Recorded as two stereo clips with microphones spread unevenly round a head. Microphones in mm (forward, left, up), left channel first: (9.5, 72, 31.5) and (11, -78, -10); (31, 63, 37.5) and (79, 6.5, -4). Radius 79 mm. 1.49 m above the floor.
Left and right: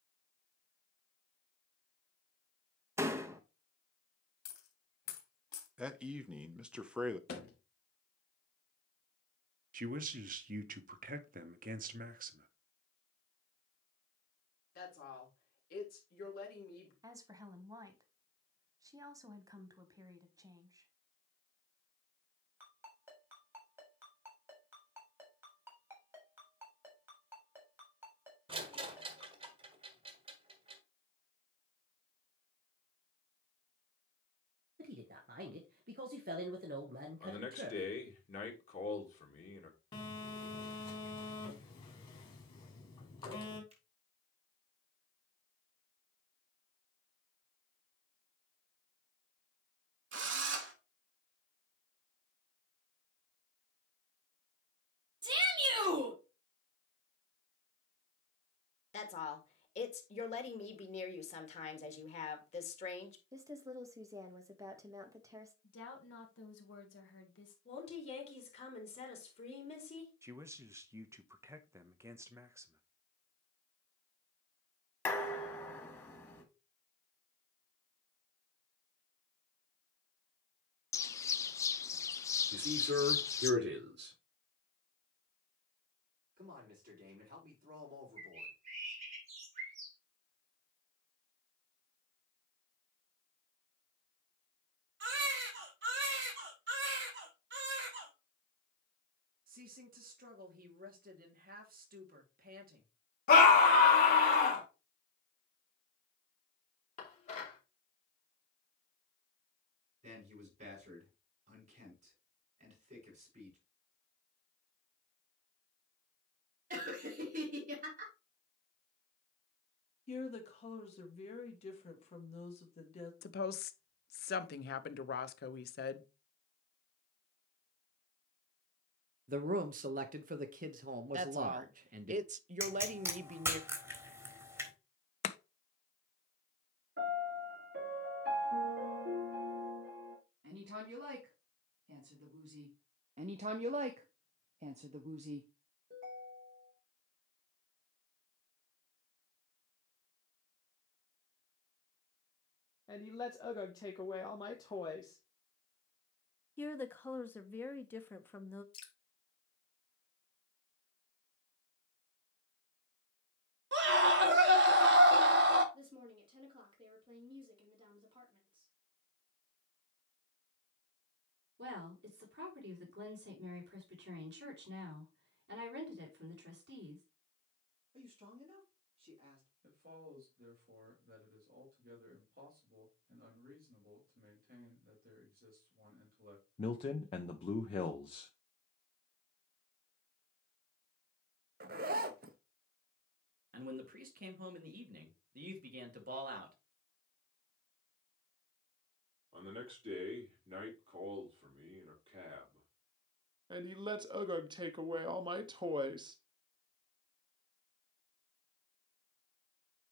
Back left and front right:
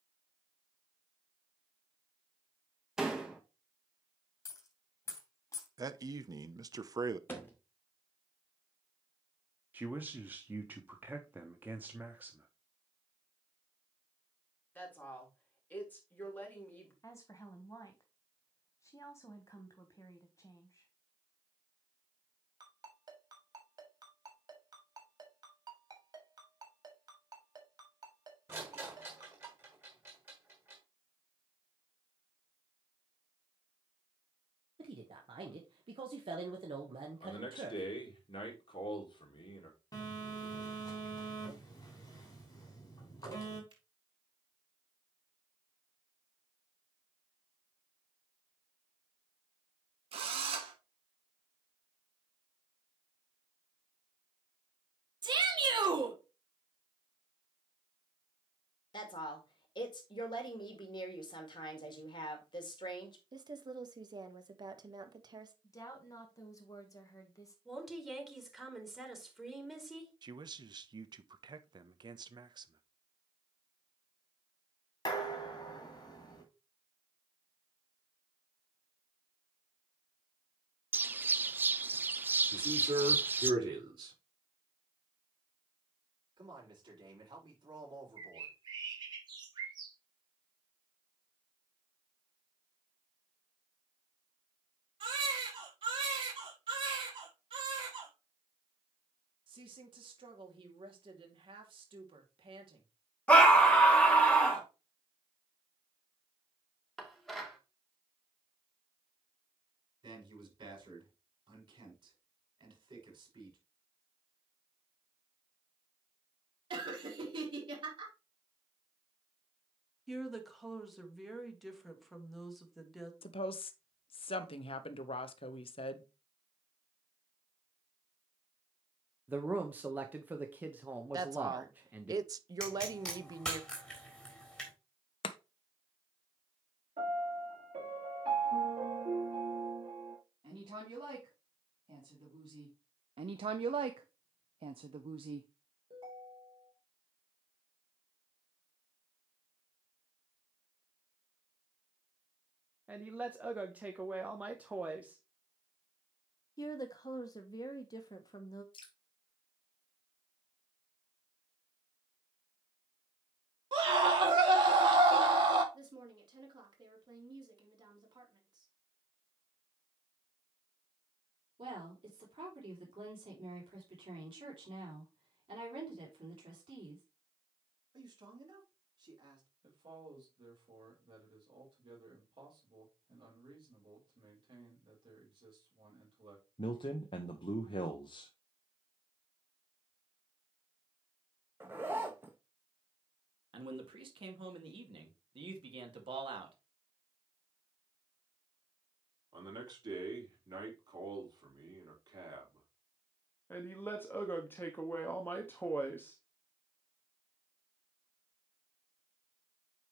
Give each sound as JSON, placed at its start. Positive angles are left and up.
{"t": 3.0, "sound": "a door slam", "azimuth_deg": -175, "distance_m": 0.8}
{"t": 4.5, "sound": "a dropped coin", "azimuth_deg": 105, "distance_m": 3.5}
{"t": 5.8, "sound": "a man speaking", "azimuth_deg": 0, "distance_m": 0.8}
{"t": 7.3, "sound": "a thud", "azimuth_deg": 85, "distance_m": 2.0}
{"t": 9.7, "sound": "a man speaking", "azimuth_deg": -130, "distance_m": 0.9}
{"t": 14.8, "sound": "a woman speaking", "azimuth_deg": 60, "distance_m": 3.5}
{"t": 17.0, "sound": "a woman speaking", "azimuth_deg": -160, "distance_m": 1.2}
{"t": 22.6, "sound": "a ringtone", "azimuth_deg": -10, "distance_m": 3.5}
{"t": 28.5, "sound": "a rattle", "azimuth_deg": -150, "distance_m": 1.5}
{"t": 34.8, "sound": "a man speaking", "azimuth_deg": -55, "distance_m": 1.3}
{"t": 37.2, "sound": "a man speaking", "azimuth_deg": 135, "distance_m": 1.8}
{"t": 39.9, "sound": "a phone buzzing", "azimuth_deg": 140, "distance_m": 2.5}
{"t": 43.7, "sound": "a finger snap", "azimuth_deg": -40, "distance_m": 5.5}
{"t": 50.1, "sound": "a drill", "azimuth_deg": -80, "distance_m": 1.5}
{"t": 55.2, "sound": "a shout", "azimuth_deg": -25, "distance_m": 2.5}
{"t": 58.9, "sound": "a woman speaking", "azimuth_deg": 135, "distance_m": 1.9}
{"t": 63.3, "sound": "a woman speaking", "azimuth_deg": -15, "distance_m": 1.6}
{"t": 65.6, "sound": "a woman speaking", "azimuth_deg": 85, "distance_m": 2.0}
{"t": 67.7, "sound": "a woman speaking", "azimuth_deg": 45, "distance_m": 3.0}
{"t": 70.2, "sound": "a man speaking", "azimuth_deg": -10, "distance_m": 0.9}
{"t": 75.0, "sound": "dishes clattering", "azimuth_deg": 160, "distance_m": 1.7}
{"t": 80.9, "sound": "a bird", "azimuth_deg": 20, "distance_m": 0.6}
{"t": 82.5, "sound": "a man speaking", "azimuth_deg": -80, "distance_m": 5.0}
{"t": 86.4, "sound": "a man speaking", "azimuth_deg": -60, "distance_m": 5.0}
{"t": 88.2, "sound": "a bird", "azimuth_deg": -45, "distance_m": 4.0}
{"t": 95.0, "sound": "a baby crying", "azimuth_deg": -70, "distance_m": 4.5}
{"t": 99.5, "sound": "a woman speaking", "azimuth_deg": -55, "distance_m": 2.5}
{"t": 103.3, "sound": "a scream", "azimuth_deg": 65, "distance_m": 3.0}
{"t": 107.0, "sound": "dishes clattering", "azimuth_deg": 50, "distance_m": 2.5}
{"t": 110.0, "sound": "a man speaking", "azimuth_deg": -45, "distance_m": 5.5}
{"t": 116.7, "sound": "laughter", "azimuth_deg": -50, "distance_m": 4.0}
{"t": 120.1, "sound": "a woman speaking", "azimuth_deg": 45, "distance_m": 1.9}
{"t": 123.2, "sound": "a woman speaking", "azimuth_deg": 125, "distance_m": 0.8}
{"t": 129.3, "sound": "a man speaking", "azimuth_deg": -105, "distance_m": 0.7}
{"t": 131.1, "sound": "a woman speaking", "azimuth_deg": -60, "distance_m": 0.7}
{"t": 132.6, "sound": "a pop", "azimuth_deg": -175, "distance_m": 1.4}
{"t": 135.2, "sound": "chopping", "azimuth_deg": 140, "distance_m": 0.5}
{"t": 137.0, "sound": "a piano", "azimuth_deg": -65, "distance_m": 4.0}
{"t": 140.4, "sound": "a woman speaking", "azimuth_deg": -90, "distance_m": 3.0}
{"t": 143.2, "sound": "a woman speaking", "azimuth_deg": -35, "distance_m": 0.6}
{"t": 145.9, "sound": "a ringtone", "azimuth_deg": -55, "distance_m": 4.0}
{"t": 152.9, "sound": "a man speaking", "azimuth_deg": 35, "distance_m": 1.0}
{"t": 156.6, "sound": "a woman speaking", "azimuth_deg": 160, "distance_m": 0.9}
{"t": 158.7, "sound": "dripping", "azimuth_deg": 150, "distance_m": 1.2}
{"t": 163.7, "sound": "a scream", "azimuth_deg": -80, "distance_m": 2.5}
{"t": 165.7, "sound": "a woman speaking", "azimuth_deg": -30, "distance_m": 3.5}
{"t": 171.6, "sound": "a woman speaking", "azimuth_deg": -75, "distance_m": 3.0}
{"t": 177.9, "sound": "a man speaking", "azimuth_deg": -35, "distance_m": 3.5}
{"t": 179.6, "sound": "a man speaking", "azimuth_deg": -55, "distance_m": 4.0}
{"t": 186.6, "sound": "a man speaking", "azimuth_deg": 145, "distance_m": 0.7}
{"t": 191.6, "sound": "a zipper", "azimuth_deg": -120, "distance_m": 0.8}
{"t": 193.5, "sound": "a man speaking", "azimuth_deg": -55, "distance_m": 2.0}
{"t": 199.3, "sound": "a man speaking", "azimuth_deg": -35, "distance_m": 3.5}
{"t": 203.5, "sound": "a man speaking", "azimuth_deg": -145, "distance_m": 0.7}